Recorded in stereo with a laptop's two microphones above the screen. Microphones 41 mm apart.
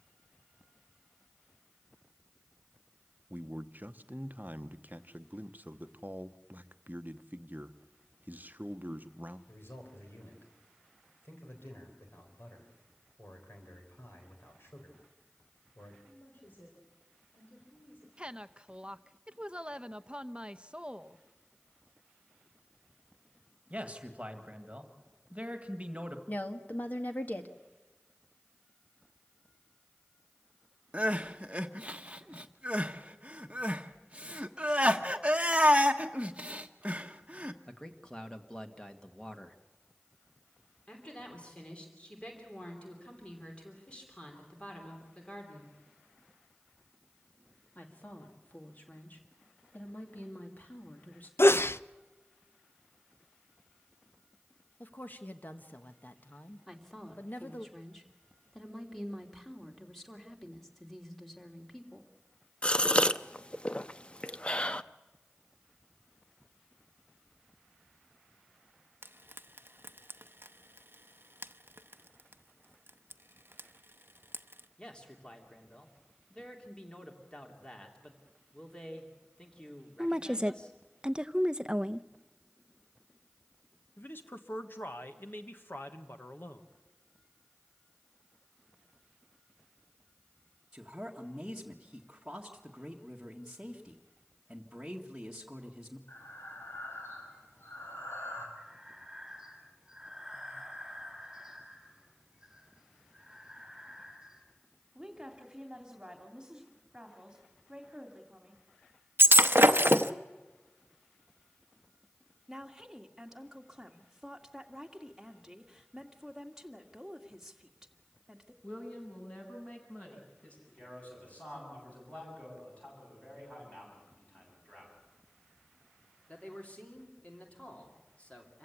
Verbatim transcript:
We were just in time to catch a glimpse of the tall, black-bearded figure, his shoulders round. The result is a eunuch. Think of a dinner without butter, or a cranberry pie without sugar, or a... How much is it? Ten o'clock. It was eleven upon my soul. Yes, replied Granville. There can be no... No, the mother never did. A great cloud of blood dyed the water. After that was finished, she begged Huarn to accompany her to a fish pond at the bottom of the garden. I thought, foolish wretch, that it might be in my power to restore. Of course she had done so at that time. I thought, but nevertheless, wretch, that it might be in my power to restore happiness to these deserving people. Yes, replied Granville. There can be no doubt of that, but will they think you... How much is it, us? And to whom is it owing? If it is preferred dry, it may be fried in butter alone. To her amazement, he crossed the great river in safety and bravely escorted his... A week after Fiametta's arrival, Missus Raffles prayed hurriedly for me. Now Henny and Uncle Clem thought that Raggedy Andy meant for them to let go of his feet. And William will never make money. This is Garros of the Somme offers a black goat on the top of a very high mountain in time of drought. That they were seen in Natal, so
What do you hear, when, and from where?
3.3 s a man speaking: 45° right (ahead or behind), 0.8 m
9.5 s a man speaking: 65° left (ahead or behind), 4 m
16.1 s a woman speaking: 55° left (ahead or behind), 3.5 m
18.2 s a woman speaking: 25° right (ahead or behind), 0.7 m
23.7 s a man speaking: 30° right (ahead or behind), 1.7 m
26.3 s a woman speaking: 40° left (ahead or behind), 1.8 m
30.9 s crying: 30° right (ahead or behind), 1.2 m
37.7 s a man speaking: 15° left (ahead or behind), 1.9 m
40.9 s a woman speaking: 25° left (ahead or behind), 3 m
47.8 s a woman speaking: 40° left (ahead or behind), 2.5 m
51.4 s a sneeze: 70° left (ahead or behind), 0.6 m
54.8 s a woman speaking: 45° left (ahead or behind), 1.4 m
56.7 s a woman speaking: 5° left (ahead or behind), 3 m
62.6 s a gasp: 25° left (ahead or behind), 0.6 m
69.0 s frying: 55° right (ahead or behind), 0.5 m
74.8 s a man speaking: 20° left (ahead or behind), 3 m
80.0 s a woman speaking: 20° right (ahead or behind), 0.7 m
84.0 s a man speaking: 55° left (ahead or behind), 1.3 m
90.7 s a man speaking: 10° right (ahead or behind), 1.7 m
96.1 s breathing: 85° left, 6.5 m
98.5 s breathing: 10° right (ahead or behind), 4 m
105.0 s a woman speaking: 15° right (ahead or behind), 3 m
109.2 s breaking glass: 60° right (ahead or behind), 0.7 m
112.5 s a woman speaking: 10° right (ahead or behind), 2 m
118.6 s a woman speaking: 30° left (ahead or behind), 8 m
120.7 s a man speaking: 35° left (ahead or behind), 8.5 m
126.3 s a man speaking: 30° left (ahead or behind), 3 m